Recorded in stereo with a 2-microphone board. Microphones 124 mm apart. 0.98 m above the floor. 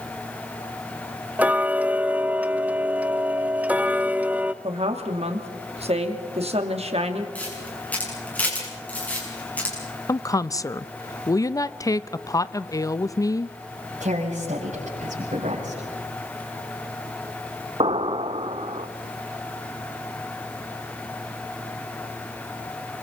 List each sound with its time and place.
1.4 s ticking: 10° right (ahead or behind), 0.6 m
4.6 s a woman speaking: 55° right (ahead or behind), 2.5 m
7.3 s a camera shutter: 10° left (ahead or behind), 8.5 m
10.1 s a woman speaking: 30° left (ahead or behind), 0.6 m
14.0 s a woman speaking: 80° right, 6.5 m
17.8 s an explosion: 50° right (ahead or behind), 1.0 m